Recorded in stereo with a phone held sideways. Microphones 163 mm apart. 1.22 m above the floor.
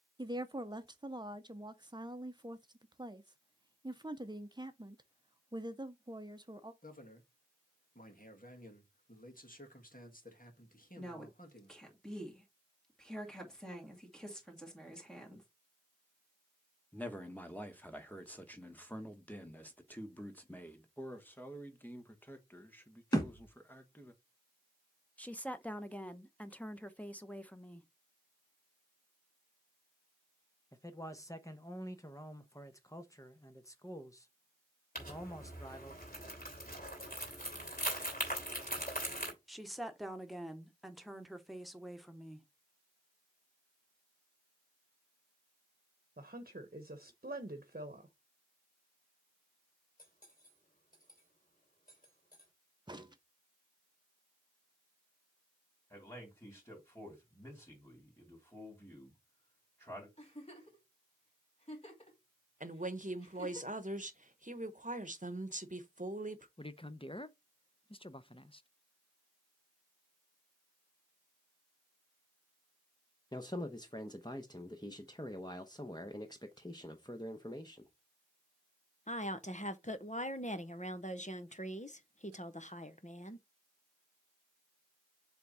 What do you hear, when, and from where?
0.2 s a woman speaking: 30° right (ahead or behind), 0.7 m
6.8 s a man speaking: 65° left (ahead or behind), 1.8 m
11.0 s a woman speaking: 5° left (ahead or behind), 2.5 m
16.9 s a man speaking: 10° left (ahead or behind), 1.2 m
21.0 s a man speaking: 10° left (ahead or behind), 1.4 m
23.1 s a thud: 25° left (ahead or behind), 1.5 m
25.2 s a woman speaking: 10° left (ahead or behind), 0.7 m
30.7 s a man speaking: 20° left (ahead or behind), 0.8 m
35.0 s crumpling: 65° left (ahead or behind), 3 m
39.5 s a woman speaking: centre (ahead or behind), 1.0 m
46.2 s a woman speaking: 70° right (ahead or behind), 0.9 m
50.0 s cutlery clinking: 65° left (ahead or behind), 3 m
52.9 s a crack: 30° right (ahead or behind), 0.7 m
55.9 s a man speaking: 20° left (ahead or behind), 3.5 m
60.2 s a giggle: 40° left (ahead or behind), 2.5 m
62.6 s a woman speaking: 55° right (ahead or behind), 1.0 m
66.6 s a man speaking: 35° left (ahead or behind), 0.6 m
73.3 s a man speaking: 25° left (ahead or behind), 0.8 m
79.1 s a woman speaking: 50° left (ahead or behind), 0.8 m